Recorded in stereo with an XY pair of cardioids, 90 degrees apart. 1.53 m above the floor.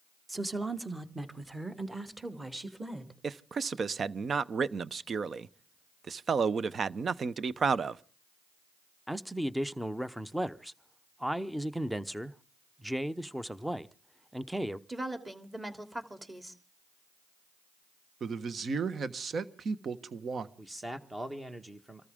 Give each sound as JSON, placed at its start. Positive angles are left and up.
{"t": 0.3, "sound": "a woman speaking", "azimuth_deg": -20, "distance_m": 1.4}
{"t": 3.2, "sound": "a man speaking", "azimuth_deg": -45, "distance_m": 0.7}
{"t": 9.1, "sound": "a man speaking", "azimuth_deg": -5, "distance_m": 0.9}
{"t": 14.9, "sound": "a woman speaking", "azimuth_deg": -20, "distance_m": 3.0}
{"t": 18.2, "sound": "a man speaking", "azimuth_deg": -50, "distance_m": 1.3}
{"t": 20.6, "sound": "a man speaking", "azimuth_deg": -15, "distance_m": 1.3}